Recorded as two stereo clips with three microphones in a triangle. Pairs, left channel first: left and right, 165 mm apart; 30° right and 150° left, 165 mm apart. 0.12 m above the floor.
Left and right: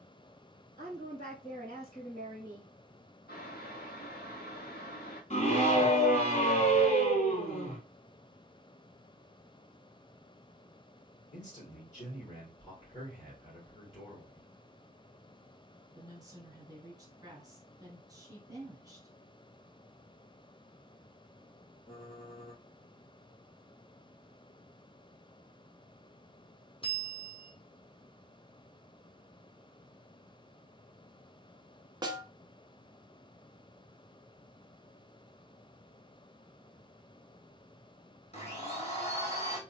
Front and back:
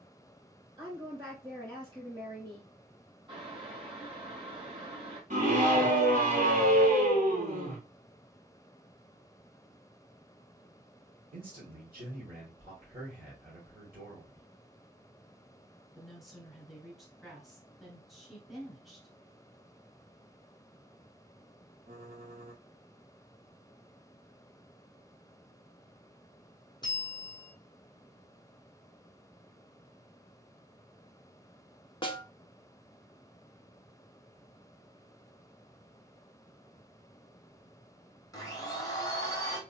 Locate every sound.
0.8 s a woman speaking: 95° left, 3 m
3.3 s boiling: 95° left, 1.8 m
5.3 s a scream: 125° left, 2 m
11.3 s a man speaking: 130° left, 3 m
15.9 s a woman speaking: 120° right, 1.5 m
21.9 s typing on a keyboard: 115° left, 1.9 m
26.8 s a bell: 35° left, 1.3 m
32.0 s a snare drum: 50° right, 0.5 m
38.3 s a blender: 40° left, 1.4 m